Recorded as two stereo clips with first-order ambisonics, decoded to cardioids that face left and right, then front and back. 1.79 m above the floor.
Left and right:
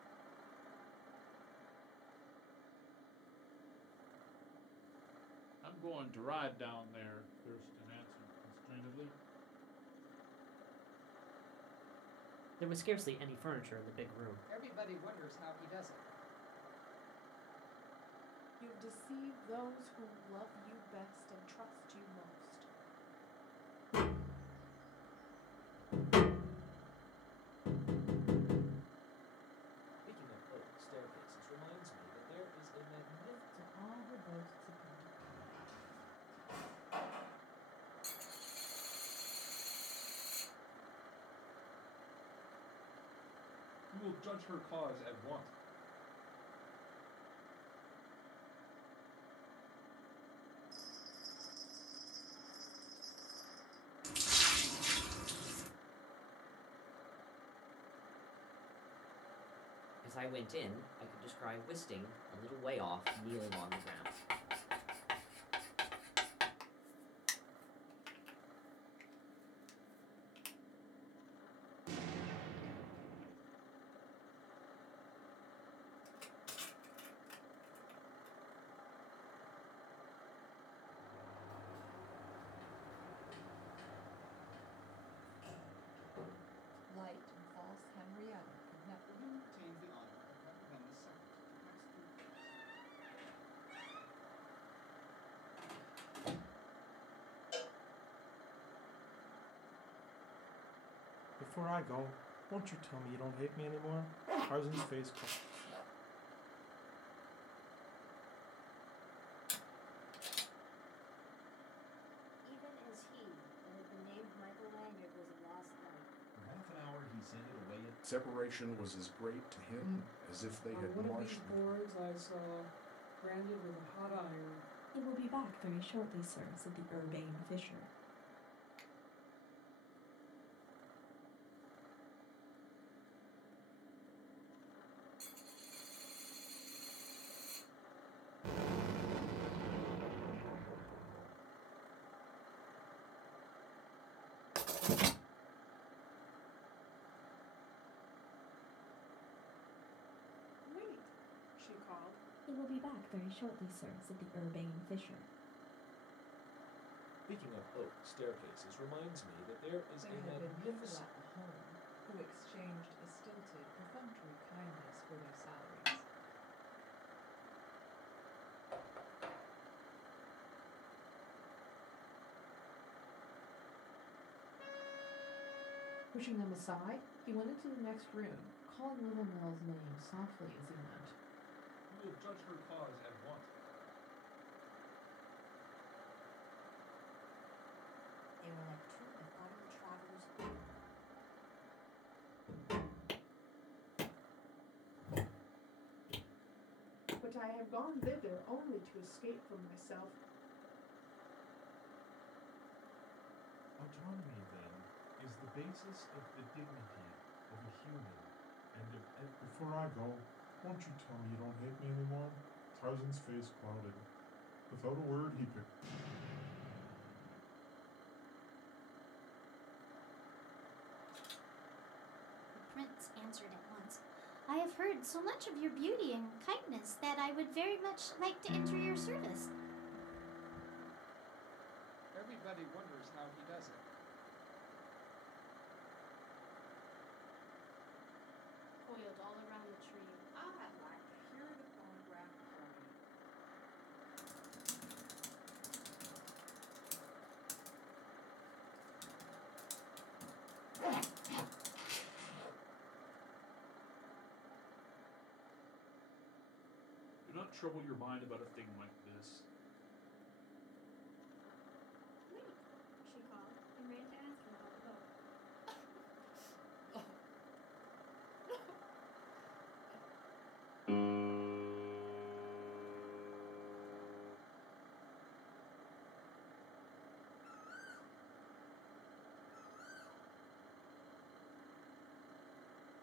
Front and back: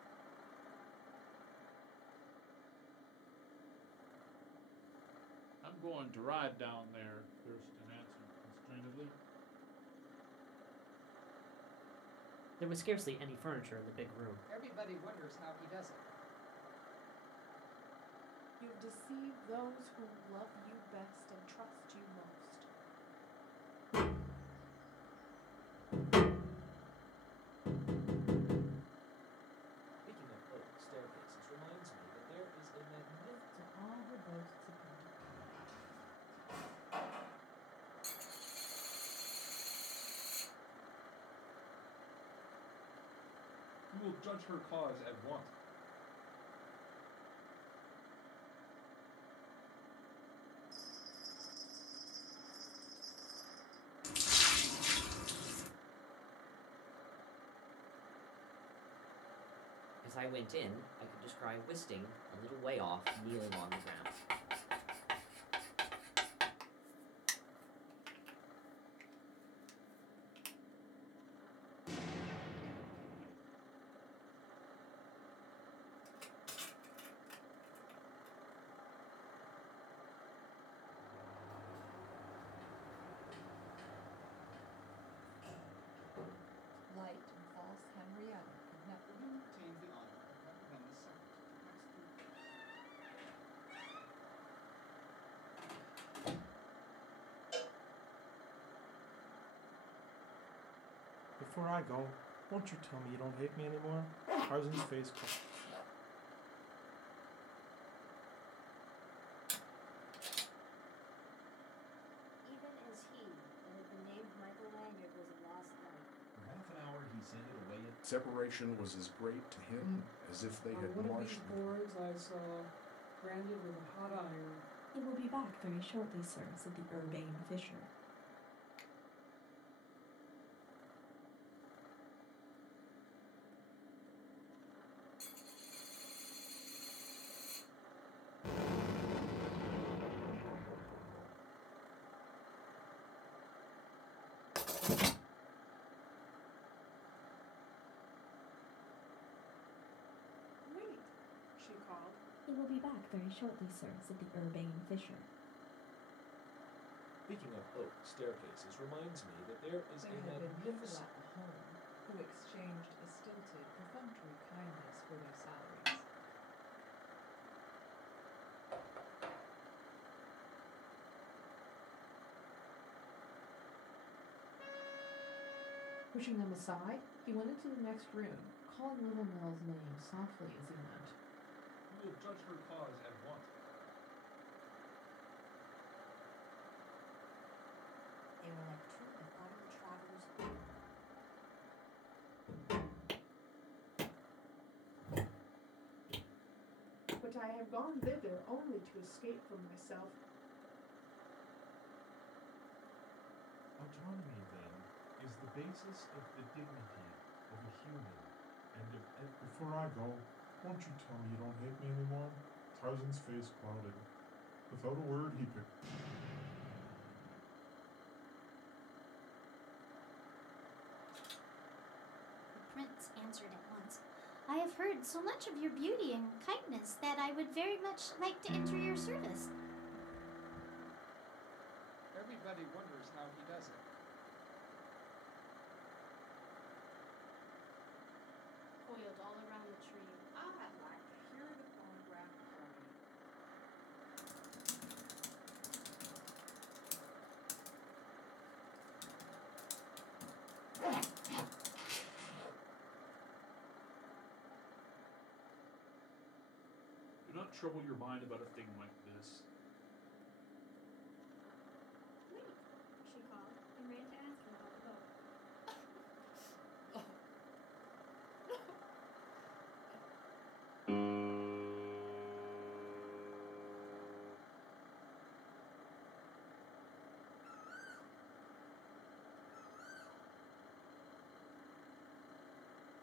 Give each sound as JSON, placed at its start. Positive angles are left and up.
{"t": 5.6, "sound": "a man speaking", "azimuth_deg": -125, "distance_m": 0.8}
{"t": 12.6, "sound": "a man speaking", "azimuth_deg": -115, "distance_m": 0.6}
{"t": 14.5, "sound": "a woman speaking", "azimuth_deg": 105, "distance_m": 1.1}
{"t": 18.6, "sound": "a woman speaking", "azimuth_deg": 170, "distance_m": 0.8}
{"t": 23.9, "sound": "tapping", "azimuth_deg": 65, "distance_m": 0.9}
{"t": 30.1, "sound": "a man speaking", "azimuth_deg": 120, "distance_m": 1.2}
{"t": 33.5, "sound": "a woman speaking", "azimuth_deg": 45, "distance_m": 0.7}
{"t": 35.2, "sound": "a drawer", "azimuth_deg": 100, "distance_m": 2.0}
{"t": 38.0, "sound": "a dropped coin", "azimuth_deg": 60, "distance_m": 1.5}
{"t": 43.9, "sound": "a man speaking", "azimuth_deg": 10, "distance_m": 0.8}
{"t": 50.7, "sound": "a bell", "azimuth_deg": -135, "distance_m": 0.8}
{"t": 54.0, "sound": "a splash", "azimuth_deg": -10, "distance_m": 1.1}
{"t": 60.0, "sound": "a man speaking", "azimuth_deg": 170, "distance_m": 0.8}
{"t": 63.1, "sound": "writing", "azimuth_deg": 130, "distance_m": 1.3}
{"t": 66.6, "sound": "a crack", "azimuth_deg": 145, "distance_m": 0.7}
{"t": 71.9, "sound": "an explosion", "azimuth_deg": -85, "distance_m": 0.6}
{"t": 76.0, "sound": "crushing", "azimuth_deg": 80, "distance_m": 1.9}
{"t": 80.9, "sound": "a sliding door", "azimuth_deg": 105, "distance_m": 1.2}
{"t": 86.9, "sound": "a woman speaking", "azimuth_deg": -145, "distance_m": 1.3}
{"t": 89.1, "sound": "a man speaking", "azimuth_deg": 65, "distance_m": 1.5}
{"t": 92.2, "sound": "a squeak", "azimuth_deg": -35, "distance_m": 1.6}
{"t": 97.5, "sound": "a cowbell", "azimuth_deg": 90, "distance_m": 2.0}
{"t": 101.4, "sound": "a man speaking", "azimuth_deg": 160, "distance_m": 0.6}
{"t": 104.3, "sound": "a zipper", "azimuth_deg": -25, "distance_m": 0.9}
{"t": 109.5, "sound": "a camera shutter", "azimuth_deg": 130, "distance_m": 1.4}
{"t": 112.4, "sound": "a woman speaking", "azimuth_deg": 105, "distance_m": 1.5}
{"t": 116.3, "sound": "a man speaking", "azimuth_deg": 110, "distance_m": 2.0}
{"t": 118.0, "sound": "a man speaking", "azimuth_deg": 5, "distance_m": 0.8}
{"t": 120.7, "sound": "a woman speaking", "azimuth_deg": 110, "distance_m": 1.8}
{"t": 124.9, "sound": "a woman speaking", "azimuth_deg": 80, "distance_m": 1.1}
{"t": 128.8, "sound": "a finger snap", "azimuth_deg": -5, "distance_m": 0.7}
{"t": 135.2, "sound": "a dropped coin", "azimuth_deg": -35, "distance_m": 1.4}
{"t": 138.4, "sound": "an explosion", "azimuth_deg": -60, "distance_m": 0.8}
{"t": 144.6, "sound": "writing", "azimuth_deg": -90, "distance_m": 0.7}
{"t": 150.7, "sound": "a woman speaking", "azimuth_deg": 120, "distance_m": 1.0}
{"t": 152.5, "sound": "a woman speaking", "azimuth_deg": 10, "distance_m": 0.5}
{"t": 157.3, "sound": "a man speaking", "azimuth_deg": 70, "distance_m": 0.8}
{"t": 160.0, "sound": "a woman speaking", "azimuth_deg": -5, "distance_m": 0.8}
{"t": 165.9, "sound": "a snare drum", "azimuth_deg": 105, "distance_m": 1.3}
{"t": 168.7, "sound": "knocking", "azimuth_deg": 170, "distance_m": 1.0}
{"t": 174.6, "sound": "a trumpet", "azimuth_deg": 55, "distance_m": 1.8}
{"t": 176.1, "sound": "a woman speaking", "azimuth_deg": 45, "distance_m": 0.8}
{"t": 181.9, "sound": "a man speaking", "azimuth_deg": 65, "distance_m": 2.0}
{"t": 188.4, "sound": "a woman speaking", "azimuth_deg": 90, "distance_m": 1.9}
{"t": 190.4, "sound": "tapping", "azimuth_deg": 15, "distance_m": 1.0}
{"t": 193.1, "sound": "a clap", "azimuth_deg": 120, "distance_m": 1.4}
{"t": 197.2, "sound": "a woman speaking", "azimuth_deg": 75, "distance_m": 1.3}
{"t": 203.8, "sound": "a man speaking", "azimuth_deg": 105, "distance_m": 2.0}
{"t": 209.4, "sound": "a man speaking", "azimuth_deg": 120, "distance_m": 1.7}
{"t": 215.8, "sound": "an explosion", "azimuth_deg": 115, "distance_m": 2.0}
{"t": 221.1, "sound": "a camera shutter", "azimuth_deg": 70, "distance_m": 2.0}
{"t": 222.6, "sound": "a woman speaking", "azimuth_deg": -110, "distance_m": 0.7}
{"t": 228.5, "sound": "a piano", "azimuth_deg": 110, "distance_m": 2.5}
{"t": 229.9, "sound": "a cat meowing", "azimuth_deg": 15, "distance_m": 1.8}
{"t": 232.1, "sound": "a woman speaking", "azimuth_deg": -135, "distance_m": 0.6}
{"t": 238.8, "sound": "a woman speaking", "azimuth_deg": 60, "distance_m": 1.7}
{"t": 240.3, "sound": "a woman speaking", "azimuth_deg": -160, "distance_m": 0.9}
{"t": 244.2, "sound": "typing on a keyboard", "azimuth_deg": 10, "distance_m": 0.7}
{"t": 250.8, "sound": "a zipper", "azimuth_deg": 60, "distance_m": 2.0}
{"t": 257.2, "sound": "a man speaking", "azimuth_deg": 60, "distance_m": 1.6}
{"t": 262.2, "sound": "a woman speaking", "azimuth_deg": -25, "distance_m": 1.2}
{"t": 265.7, "sound": "crying", "azimuth_deg": 0, "distance_m": 0.5}
{"t": 270.9, "sound": "a piano", "azimuth_deg": 80, "distance_m": 1.6}
{"t": 277.4, "sound": "a bird", "azimuth_deg": 100, "distance_m": 2.5}